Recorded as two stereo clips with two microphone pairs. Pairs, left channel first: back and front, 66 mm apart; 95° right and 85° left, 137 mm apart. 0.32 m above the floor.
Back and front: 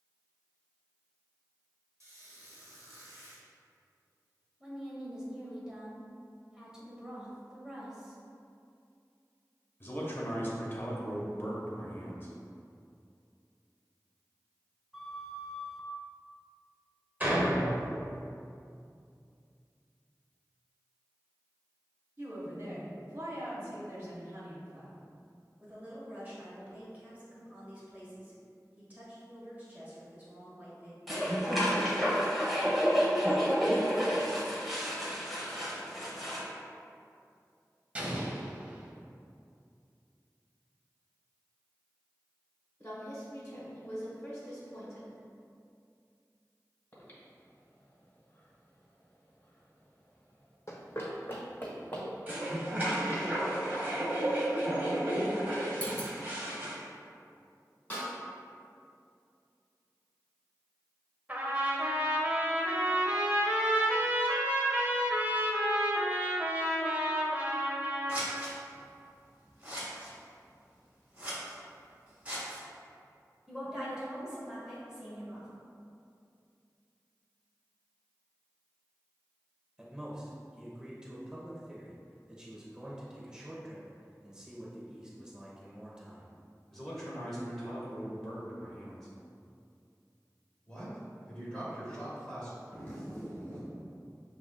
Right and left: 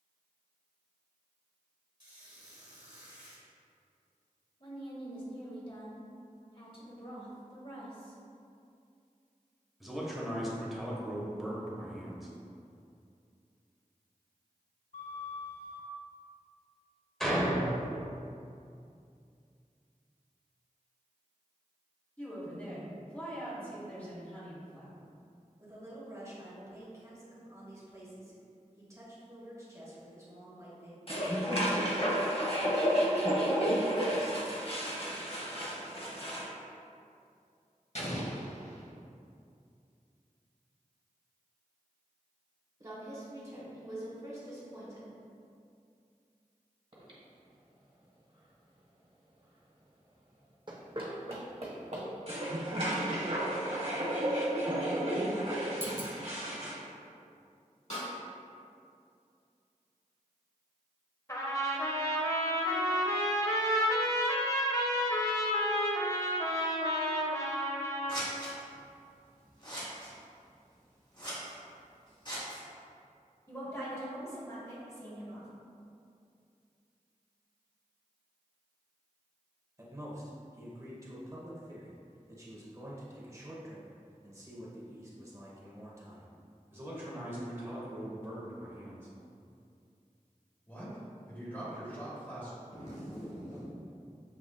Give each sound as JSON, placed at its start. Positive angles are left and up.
{"t": 2.0, "sound": "a squeak", "azimuth_deg": 35, "distance_m": 1.6}
{"t": 4.6, "sound": "a woman speaking", "azimuth_deg": -80, "distance_m": 1.1}
{"t": 9.8, "sound": "a man speaking", "azimuth_deg": 170, "distance_m": 0.9}
{"t": 14.9, "sound": "a flute", "azimuth_deg": -90, "distance_m": 0.5}
{"t": 17.2, "sound": "a door slam", "azimuth_deg": -15, "distance_m": 1.0}
{"t": 22.2, "sound": "a woman speaking", "azimuth_deg": -30, "distance_m": 1.0}
{"t": 25.6, "sound": "a woman speaking", "azimuth_deg": 40, "distance_m": 1.4}
{"t": 31.1, "sound": "dishes clattering", "azimuth_deg": -90, "distance_m": 0.8}
{"t": 38.0, "sound": "an explosion", "azimuth_deg": -70, "distance_m": 0.6}
{"t": 42.8, "sound": "a woman speaking", "azimuth_deg": 125, "distance_m": 1.3}
{"t": 46.9, "sound": "breathing", "azimuth_deg": 125, "distance_m": 1.2}
{"t": 50.7, "sound": "running footsteps", "azimuth_deg": 135, "distance_m": 0.9}
{"t": 52.3, "sound": "dishes clattering", "azimuth_deg": 60, "distance_m": 1.3}
{"t": 55.8, "sound": "a clunk", "azimuth_deg": 145, "distance_m": 0.6}
{"t": 57.9, "sound": "a snare drum", "azimuth_deg": -120, "distance_m": 2.0}
{"t": 61.3, "sound": "a trumpet", "azimuth_deg": -50, "distance_m": 0.6}
{"t": 68.1, "sound": "scissors", "azimuth_deg": -65, "distance_m": 1.5}
{"t": 73.5, "sound": "a woman speaking", "azimuth_deg": -75, "distance_m": 1.5}
{"t": 79.8, "sound": "a man speaking", "azimuth_deg": 65, "distance_m": 0.9}
{"t": 86.7, "sound": "a man speaking", "azimuth_deg": 110, "distance_m": 0.9}
{"t": 90.7, "sound": "a man speaking", "azimuth_deg": -140, "distance_m": 1.5}
{"t": 92.7, "sound": "a zipper", "azimuth_deg": -120, "distance_m": 1.5}